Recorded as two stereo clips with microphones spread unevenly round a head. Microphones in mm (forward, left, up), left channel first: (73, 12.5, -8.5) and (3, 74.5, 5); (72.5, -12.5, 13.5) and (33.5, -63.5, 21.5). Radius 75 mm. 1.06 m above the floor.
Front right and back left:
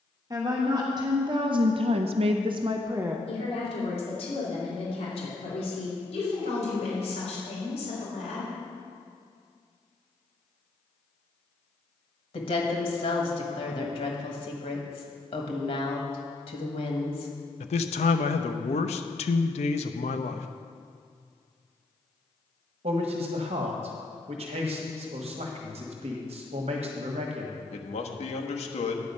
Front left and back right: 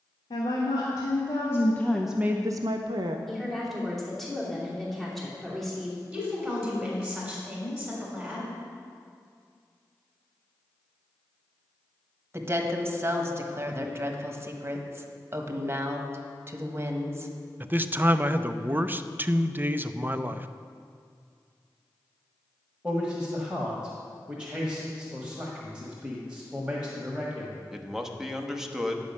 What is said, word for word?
Have I not ten thousand times made this my prayer? He heard afterwards that two of them had been captured, but received, "Do you think I'll do any such thing?" said the lad. The dead themselves declare their dreadful secrets, open mouthed, to the winds. At this time, I had the worst two days of my life. Or it is the heart, which hastens or slackens its beats, or makes them irregular. It must be understood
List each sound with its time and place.
0.3 s a woman speaking: 85° left, 1.7 m; by 3.2 s 140° right, 0.9 m
3.3 s a woman speaking: 35° right, 3 m
6.1 s a woman speaking: 45° right, 3.5 m
12.3 s a woman speaking: 75° right, 1.5 m
17.6 s a man speaking: 65° right, 0.6 m
22.8 s a man speaking: 150° left, 1.4 m
27.7 s a man speaking: 45° right, 1.2 m